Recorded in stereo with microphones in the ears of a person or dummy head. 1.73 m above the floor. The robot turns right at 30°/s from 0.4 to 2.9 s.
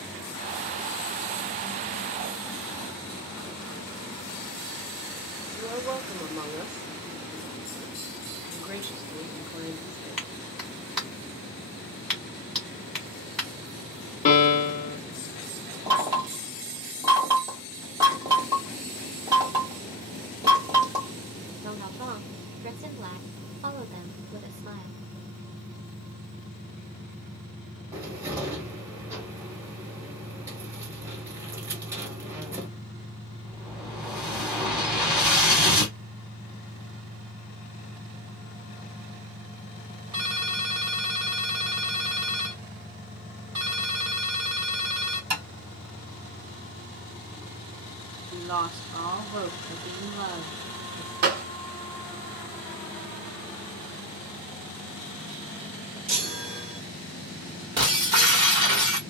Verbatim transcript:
You are welcome among us, and graciously inclined to stay. Dong Hao Fong, dressed in black, followed them with a smile. We lost all hope of being loved.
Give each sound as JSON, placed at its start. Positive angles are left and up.
{"t": 5.5, "sound": "a woman speaking", "side_deg": -10, "distance_m": 0.8}
{"t": 10.2, "sound": "a clap", "side_deg": 0, "distance_m": 1.2}
{"t": 14.2, "sound": "a piano", "side_deg": 35, "distance_m": 0.7}
{"t": 15.9, "sound": "knocking", "side_deg": -20, "distance_m": 1.2}
{"t": 21.6, "sound": "a woman speaking", "side_deg": -30, "distance_m": 0.6}
{"t": 27.9, "sound": "a cupboard door", "side_deg": -15, "distance_m": 1.0}
{"t": 33.5, "sound": "an explosion", "side_deg": 0, "distance_m": 1.3}
{"t": 40.1, "sound": "a ringtone", "side_deg": -20, "distance_m": 1.3}
{"t": 45.3, "sound": "tapping", "side_deg": -40, "distance_m": 0.9}
{"t": 48.3, "sound": "a woman speaking", "side_deg": -60, "distance_m": 0.5}
{"t": 51.2, "sound": "a gunshot", "side_deg": -45, "distance_m": 0.6}
{"t": 56.1, "sound": "a chime", "side_deg": -40, "distance_m": 0.9}
{"t": 57.8, "sound": "breaking glass", "side_deg": -20, "distance_m": 1.5}